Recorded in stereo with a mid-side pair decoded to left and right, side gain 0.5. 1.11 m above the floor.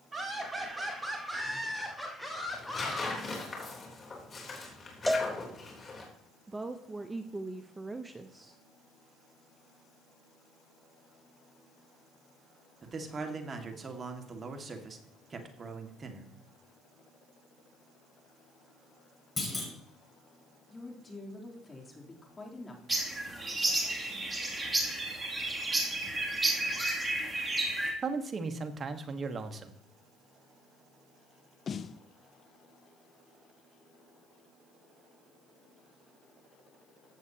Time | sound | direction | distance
0.1 | laughter | 30° right | 3.5 m
2.5 | tearing paper | 30° left | 3.5 m
5.1 | a cowbell | 5° right | 0.9 m
6.5 | a woman speaking | 20° right | 0.8 m
12.8 | a man speaking | 35° right | 1.9 m
19.4 | a clunk | 20° left | 5 m
20.7 | a woman speaking | 20° left | 3.5 m
22.9 | a bird | 20° right | 2.5 m
28.0 | a man speaking | 40° right | 1.3 m
31.7 | a snare drum | 40° left | 0.7 m